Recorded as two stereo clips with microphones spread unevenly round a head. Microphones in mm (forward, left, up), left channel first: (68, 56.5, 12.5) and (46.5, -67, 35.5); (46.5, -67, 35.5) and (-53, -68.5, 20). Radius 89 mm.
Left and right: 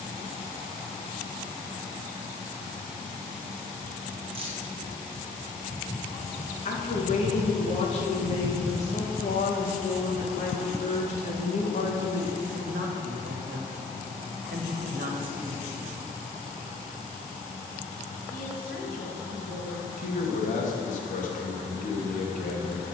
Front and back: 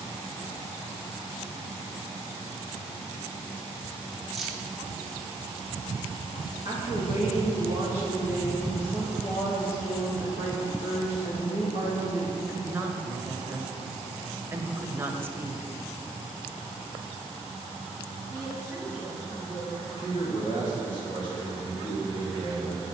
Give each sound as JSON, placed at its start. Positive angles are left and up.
{"t": 4.3, "sound": "keys jangling", "azimuth_deg": -80, "distance_m": 1.4}
{"t": 6.7, "sound": "a woman speaking", "azimuth_deg": 50, "distance_m": 2.5}
{"t": 12.4, "sound": "a woman speaking", "azimuth_deg": -110, "distance_m": 1.4}
{"t": 18.3, "sound": "a woman speaking", "azimuth_deg": 90, "distance_m": 2.5}
{"t": 20.0, "sound": "a man speaking", "azimuth_deg": 65, "distance_m": 1.9}